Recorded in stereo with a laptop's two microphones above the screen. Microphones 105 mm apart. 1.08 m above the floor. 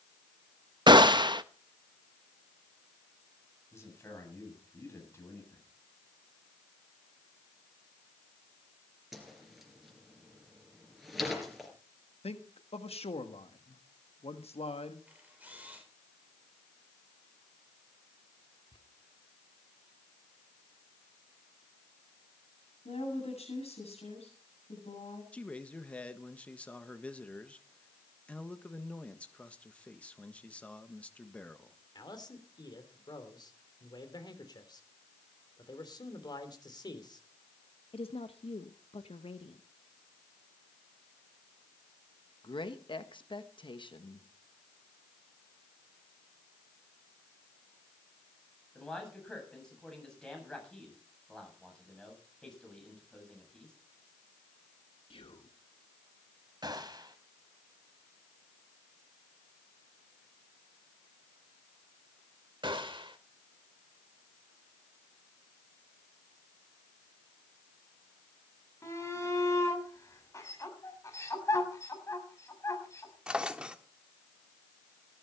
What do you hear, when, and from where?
0.9 s a gunshot: 45° right (ahead or behind), 0.8 m
3.7 s a man speaking: 25° left (ahead or behind), 8.5 m
9.1 s a whoosh: 5° right (ahead or behind), 3.5 m
12.2 s a man speaking: 75° left (ahead or behind), 1.4 m
15.1 s a camera shutter: 15° right (ahead or behind), 5 m
18.7 s tearing paper: 60° left (ahead or behind), 2 m
22.9 s a woman speaking: 85° left, 8 m
25.3 s a man speaking: 15° left (ahead or behind), 1.4 m
31.9 s a man speaking: 45° left (ahead or behind), 3 m
37.9 s a woman speaking: 65° left (ahead or behind), 0.7 m
42.4 s a woman speaking: 50° left (ahead or behind), 1.0 m
48.8 s a man speaking: 10° left (ahead or behind), 8 m
55.1 s whispering: 60° left (ahead or behind), 1.2 m
56.6 s a gunshot: 40° right (ahead or behind), 1.5 m
62.6 s a gunshot: 50° right (ahead or behind), 1.2 m
68.8 s a shout: 30° left (ahead or behind), 6 m
73.3 s a drawer: 10° right (ahead or behind), 1.3 m